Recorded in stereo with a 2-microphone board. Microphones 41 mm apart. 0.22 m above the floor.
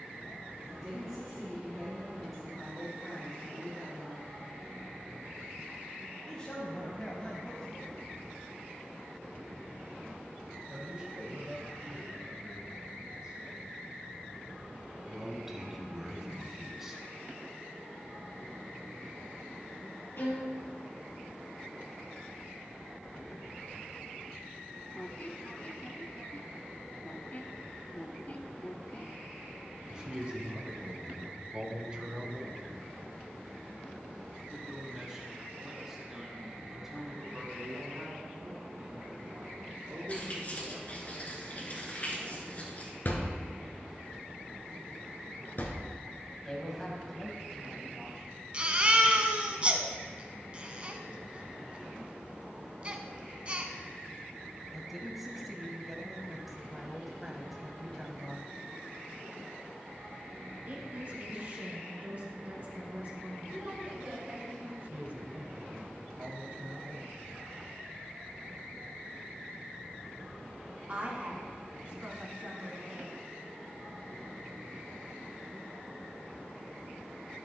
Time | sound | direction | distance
0.7 | a woman speaking | 10° right (ahead or behind) | 3.5 m
6.2 | a man speaking | 25° left (ahead or behind) | 1.5 m
10.7 | a man speaking | 20° right (ahead or behind) | 1.4 m
15.0 | a man speaking | 10° right (ahead or behind) | 1.6 m
20.2 | a violin | 65° left (ahead or behind) | 2 m
24.9 | a squeak | 35° left (ahead or behind) | 0.7 m
29.9 | a man speaking | 25° right (ahead or behind) | 1.7 m
34.5 | a man speaking | 10° right (ahead or behind) | 2 m
37.5 | a man speaking | 60° right (ahead or behind) | 3.5 m
40.1 | keys jangling | 40° left (ahead or behind) | 2 m
43.0 | a thud | 50° left (ahead or behind) | 1.3 m
46.5 | a man speaking | 10° left (ahead or behind) | 1.4 m
48.5 | a baby crying | 30° right (ahead or behind) | 0.9 m
54.7 | a woman speaking | 5° right (ahead or behind) | 1.0 m
60.6 | a woman speaking | 45° right (ahead or behind) | 2.5 m
63.5 | a woman speaking | 10° right (ahead or behind) | 4 m
64.8 | a man speaking | 50° right (ahead or behind) | 1.9 m
70.9 | a woman speaking | 35° right (ahead or behind) | 2 m